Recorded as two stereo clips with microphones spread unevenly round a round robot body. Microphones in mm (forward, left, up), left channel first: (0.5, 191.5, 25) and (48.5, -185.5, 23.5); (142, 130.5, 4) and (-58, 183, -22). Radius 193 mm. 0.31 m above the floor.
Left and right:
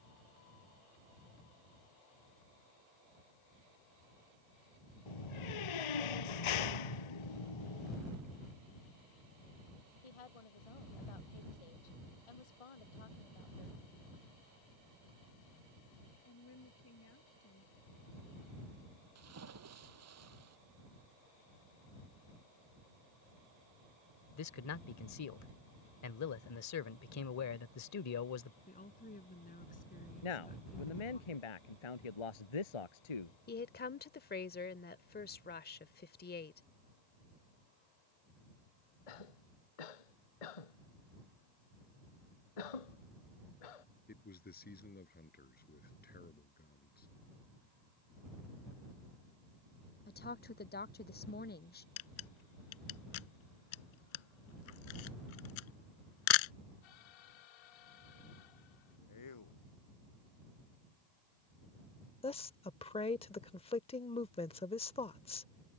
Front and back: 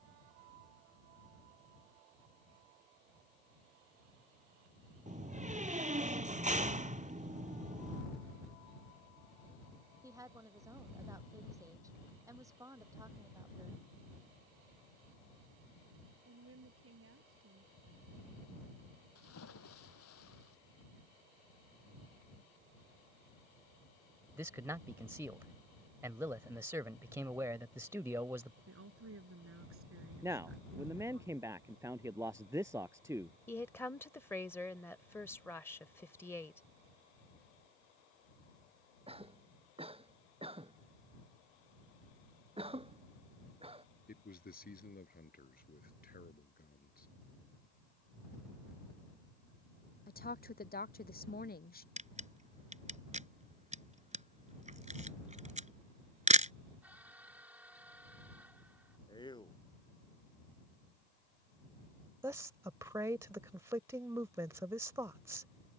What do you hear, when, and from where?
5.1 s a door slam: 110° left
10.0 s a woman speaking: 90° left
16.2 s a woman speaking: 155° left
19.1 s a splash: 30° right
24.4 s a man speaking: 100° left
28.7 s a woman speaking: 170° left
30.2 s a man speaking: 90° left
33.5 s a woman speaking: 70° left
39.1 s a cough: 100° left
44.1 s a man speaking: 30° left
50.1 s a woman speaking: 30° left
52.0 s a camera shutter: 110° left
56.8 s an alarm: 80° left
59.1 s a man speaking: 55° left
62.2 s a woman speaking: 145° left